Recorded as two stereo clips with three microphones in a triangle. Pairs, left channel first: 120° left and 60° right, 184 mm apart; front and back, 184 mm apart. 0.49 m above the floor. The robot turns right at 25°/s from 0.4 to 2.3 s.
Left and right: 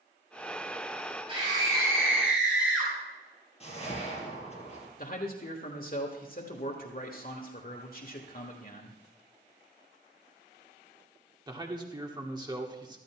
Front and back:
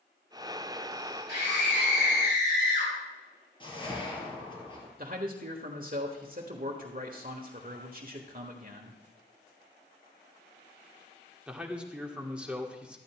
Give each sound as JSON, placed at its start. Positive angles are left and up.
{"t": 1.3, "sound": "a scream", "azimuth_deg": -5, "distance_m": 3.5}
{"t": 3.6, "sound": "a whoosh", "azimuth_deg": 65, "distance_m": 3.0}
{"t": 5.0, "sound": "a man speaking", "azimuth_deg": 150, "distance_m": 1.4}
{"t": 11.5, "sound": "a man speaking", "azimuth_deg": -100, "distance_m": 1.4}